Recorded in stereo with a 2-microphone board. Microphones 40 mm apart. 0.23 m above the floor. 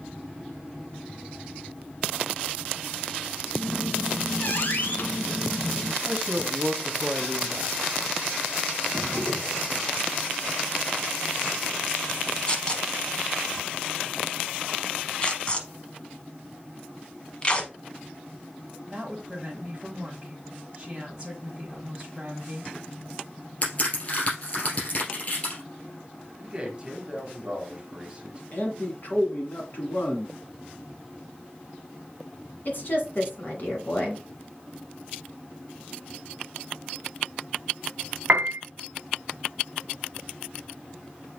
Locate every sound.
3.5 s a squeak: 60° left (ahead or behind), 0.9 m
6.0 s a man speaking: 10° right (ahead or behind), 1.4 m
8.9 s a drawer: 30° left (ahead or behind), 1.5 m
12.5 s tearing paper: 30° left (ahead or behind), 0.9 m
18.9 s a woman speaking: 20° right (ahead or behind), 1.3 m
23.6 s a crack: 40° left (ahead or behind), 3 m
26.4 s a man speaking: 25° right (ahead or behind), 1.4 m
28.5 s a man speaking: 55° left (ahead or behind), 1.8 m
32.6 s a woman speaking: 55° left (ahead or behind), 1.9 m
38.3 s a piano: 55° right (ahead or behind), 0.5 m